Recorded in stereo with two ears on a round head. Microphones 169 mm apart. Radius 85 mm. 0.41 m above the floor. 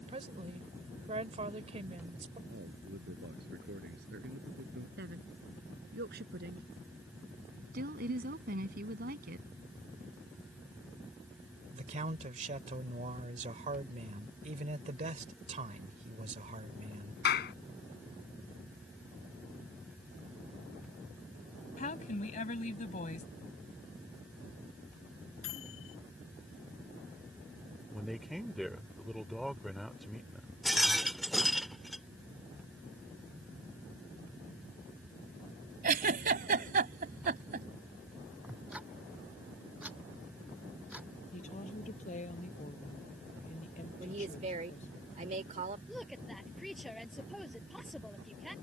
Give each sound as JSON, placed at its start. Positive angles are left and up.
{"t": 0.1, "sound": "a woman speaking", "side_deg": -35}
{"t": 2.5, "sound": "a man speaking", "side_deg": -55}
{"t": 5.0, "sound": "a woman speaking", "side_deg": -55}
{"t": 7.7, "sound": "a woman speaking", "side_deg": -50}
{"t": 11.7, "sound": "a man speaking", "side_deg": -40}
{"t": 17.2, "sound": "a clap", "side_deg": 55}
{"t": 21.8, "sound": "a woman speaking", "side_deg": 40}
{"t": 25.4, "sound": "a microwave", "side_deg": 75}
{"t": 27.9, "sound": "a man speaking", "side_deg": 0}
{"t": 30.6, "sound": "a rattle", "side_deg": 0}
{"t": 35.8, "sound": "a giggle", "side_deg": -45}
{"t": 38.4, "sound": "ticking", "side_deg": -5}
{"t": 41.3, "sound": "a woman speaking", "side_deg": 40}
{"t": 44.0, "sound": "a woman speaking", "side_deg": -40}
{"t": 45.9, "sound": "a woman speaking", "side_deg": 0}